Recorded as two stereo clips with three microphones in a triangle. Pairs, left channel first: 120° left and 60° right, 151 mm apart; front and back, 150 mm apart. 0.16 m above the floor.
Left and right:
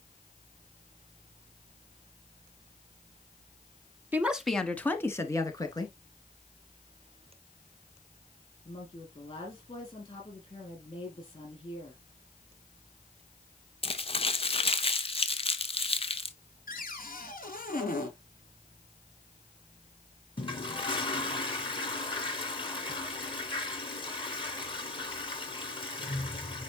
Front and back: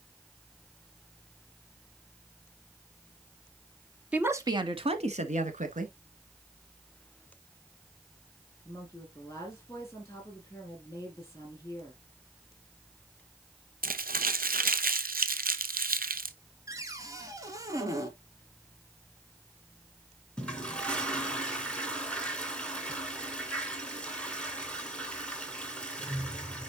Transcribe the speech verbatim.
She must be under twenty, said the other quickly. The monkey with the loudest voice on top of the pyramid made the sound hear.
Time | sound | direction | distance
4.1 | a woman speaking | 115° right | 1.0 m
8.7 | a woman speaking | 70° left | 5 m
13.8 | crumpling | 170° left | 0.7 m
16.7 | a cupboard door | 115° left | 1.5 m
20.4 | a toilet flushing | 80° left | 2 m